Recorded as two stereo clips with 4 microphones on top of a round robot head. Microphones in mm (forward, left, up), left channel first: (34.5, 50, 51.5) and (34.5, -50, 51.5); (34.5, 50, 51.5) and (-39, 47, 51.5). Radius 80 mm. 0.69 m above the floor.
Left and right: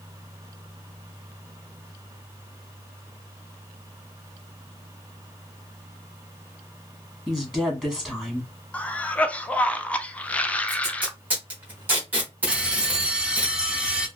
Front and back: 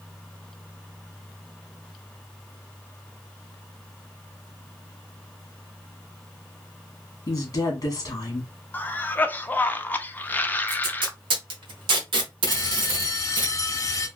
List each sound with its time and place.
7.3 s a woman speaking: 5° left, 1.4 m
8.7 s a cough: 30° left, 0.6 m
10.7 s tape being pulled: 170° right, 0.9 m
12.5 s a bell: 15° right, 0.7 m